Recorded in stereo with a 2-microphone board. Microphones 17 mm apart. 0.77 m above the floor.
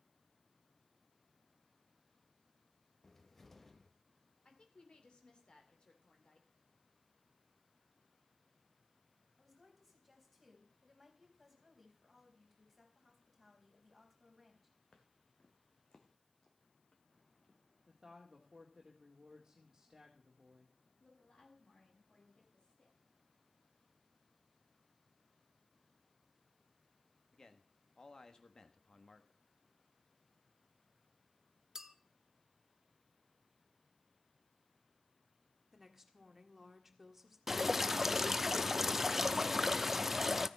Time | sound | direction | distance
3.0 | a cupboard door | 20° left (ahead or behind) | 1.0 m
4.5 | a woman speaking | 70° left (ahead or behind) | 2.5 m
9.4 | a woman speaking | centre (ahead or behind) | 4 m
14.9 | footsteps | 65° left (ahead or behind) | 2.5 m
17.9 | a woman speaking | 25° right (ahead or behind) | 2 m
21.0 | a woman speaking | 60° left (ahead or behind) | 6.5 m
27.3 | a man speaking | 45° left (ahead or behind) | 1.4 m
31.8 | a clink | 35° right (ahead or behind) | 0.9 m
35.7 | a woman speaking | 15° right (ahead or behind) | 1.9 m
37.5 | dripping | 15° right (ahead or behind) | 0.6 m